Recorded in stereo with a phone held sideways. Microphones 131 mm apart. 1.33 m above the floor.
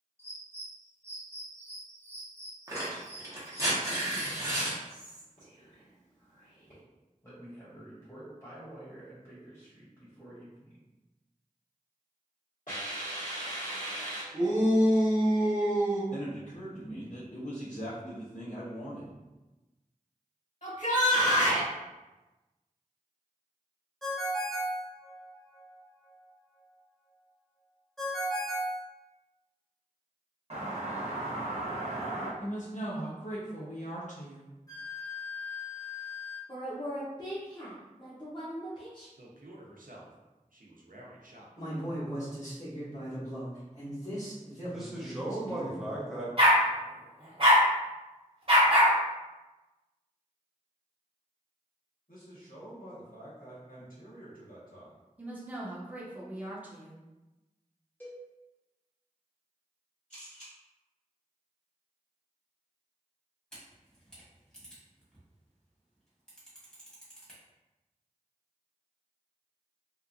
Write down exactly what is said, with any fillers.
Let me have a report by wire at Baker Street before evening. Ooh. Then it occurred to me that it was exactly the thing I wanted. Oh, God! You must know how grateful we are to you. For it wore a big hat like the one in the picture. Though pure herself, she was rarely shocked. My boy was disfigured by the blow, and this villain... This is show about the fact that... This is shown by the fact that anterior to that time... You must know how grateful we are to you.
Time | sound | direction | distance
0.2 | a bird | 20° right (ahead or behind) | 1.0 m
2.7 | tearing paper | 20° right (ahead or behind) | 0.9 m
4.9 | whispering | 60° left (ahead or behind) | 1.3 m
7.2 | a man speaking | 25° left (ahead or behind) | 1.1 m
12.7 | a hiss | 70° left (ahead or behind) | 1.3 m
14.3 | a shout | 60° right (ahead or behind) | 1.0 m
16.1 | a man speaking | 65° left (ahead or behind) | 0.6 m
20.6 | a shout | 60° left (ahead or behind) | 1.6 m
24.0 | a ringtone | 5° left (ahead or behind) | 0.6 m
30.5 | a doorbell | 50° right (ahead or behind) | 0.8 m
32.4 | a woman speaking | 65° left (ahead or behind) | 0.5 m
34.7 | a flute | 25° left (ahead or behind) | 1.2 m
36.5 | a woman speaking | 35° left (ahead or behind) | 0.7 m
39.2 | a man speaking | 80° right | 0.6 m
41.6 | a man speaking | 60° left (ahead or behind) | 1.3 m
44.7 | a man speaking | 5° right (ahead or behind) | 0.8 m
46.4 | a dog barking | 40° right (ahead or behind) | 0.8 m
52.1 | a man speaking | 80° left | 1.2 m
55.2 | a woman speaking | 10° right (ahead or behind) | 0.6 m
58.0 | a cowbell | 15° left (ahead or behind) | 0.9 m
60.1 | a camera shutter | 60° left (ahead or behind) | 1.7 m
63.5 | a camera shutter | 5° left (ahead or behind) | 1.1 m